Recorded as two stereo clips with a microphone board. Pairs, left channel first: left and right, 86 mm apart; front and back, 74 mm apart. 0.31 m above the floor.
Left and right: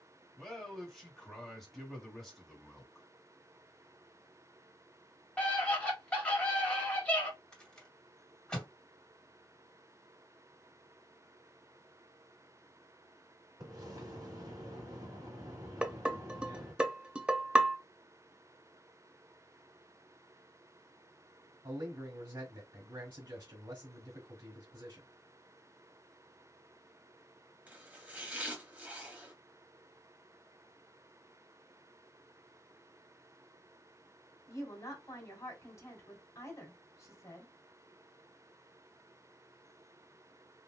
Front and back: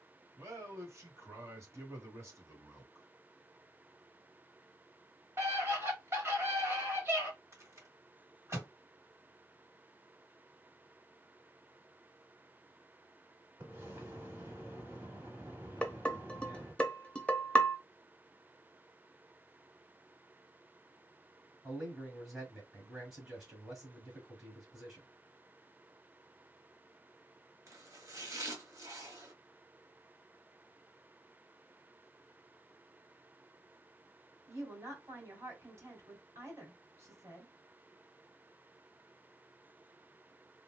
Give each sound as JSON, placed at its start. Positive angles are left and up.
{"t": 0.4, "sound": "a man speaking", "azimuth_deg": 175, "distance_m": 1.4}
{"t": 5.4, "sound": "a scream", "azimuth_deg": 160, "distance_m": 1.6}
{"t": 7.5, "sound": "a rattle", "azimuth_deg": 165, "distance_m": 1.9}
{"t": 13.6, "sound": "a splash", "azimuth_deg": -125, "distance_m": 1.3}
{"t": 15.8, "sound": "dishes clattering", "azimuth_deg": -40, "distance_m": 0.5}
{"t": 21.6, "sound": "a man speaking", "azimuth_deg": -100, "distance_m": 1.5}
{"t": 27.7, "sound": "chopping", "azimuth_deg": -160, "distance_m": 1.1}
{"t": 34.5, "sound": "a woman speaking", "azimuth_deg": 140, "distance_m": 2.0}